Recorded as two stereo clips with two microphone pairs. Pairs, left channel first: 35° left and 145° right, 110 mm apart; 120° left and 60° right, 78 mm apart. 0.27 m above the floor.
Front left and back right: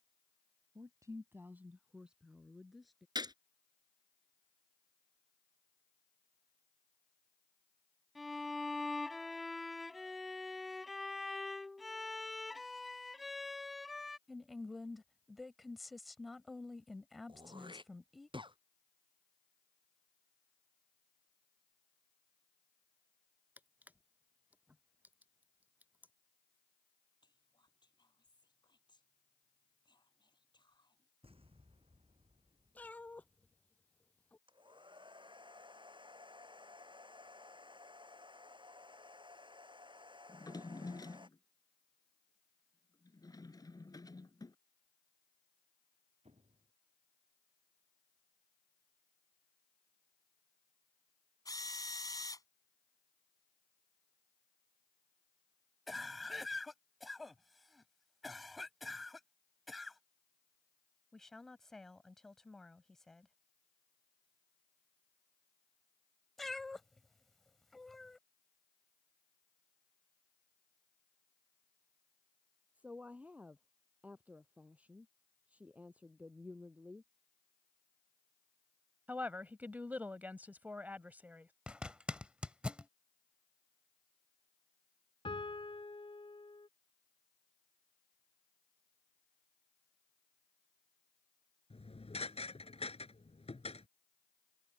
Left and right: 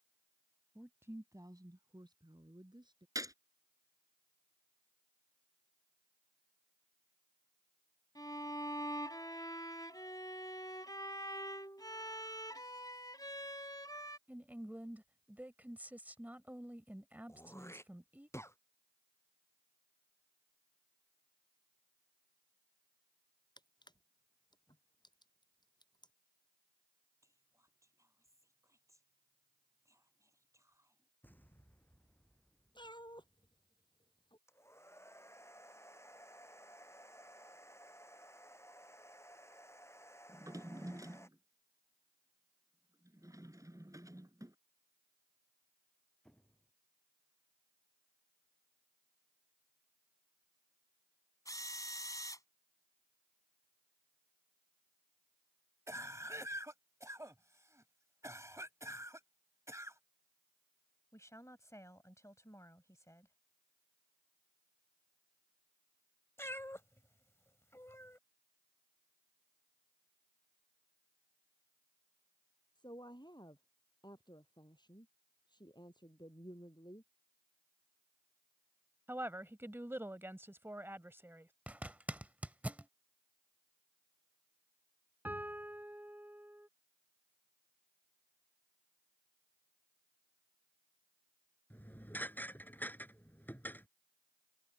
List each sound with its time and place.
0.8 s a woman speaking: 125° right; by 3.0 s 55° right
3.1 s a gunshot: 100° right
8.2 s a violin: 125° left
14.3 s a woman speaking: 60° right
17.3 s throat clearing: 175° left
23.6 s crushing: 140° left
27.2 s whispering: 15° right
31.2 s an explosion: 175° right
32.8 s a cat meowing: 110° left
34.5 s a hair dryer: 175° left
40.3 s a drawer: 20° right
46.2 s a squeak: 160° right
51.5 s a drill: 85° left
55.9 s a cough: 60° right
61.1 s a woman speaking: 120° left
66.4 s a cat meowing: 130° left
72.8 s a woman speaking: 135° left
79.1 s a woman speaking: 90° right
81.7 s a zipper: 95° right
85.2 s a piano: 5° left
91.7 s dishes clattering: 50° left